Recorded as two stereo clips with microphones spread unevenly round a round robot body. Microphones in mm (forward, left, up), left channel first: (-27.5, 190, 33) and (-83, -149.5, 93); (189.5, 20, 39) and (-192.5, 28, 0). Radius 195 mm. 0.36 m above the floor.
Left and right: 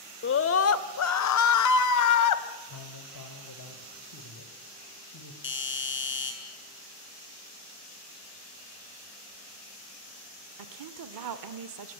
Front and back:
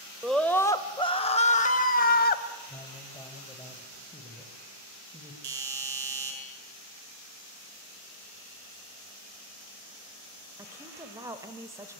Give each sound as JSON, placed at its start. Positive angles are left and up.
{"t": 0.2, "sound": "a scream", "azimuth_deg": 95, "distance_m": 1.1}
{"t": 2.7, "sound": "a man speaking", "azimuth_deg": 80, "distance_m": 2.5}
{"t": 5.4, "sound": "a doorbell", "azimuth_deg": 135, "distance_m": 6.5}
{"t": 10.6, "sound": "a woman speaking", "azimuth_deg": -105, "distance_m": 1.2}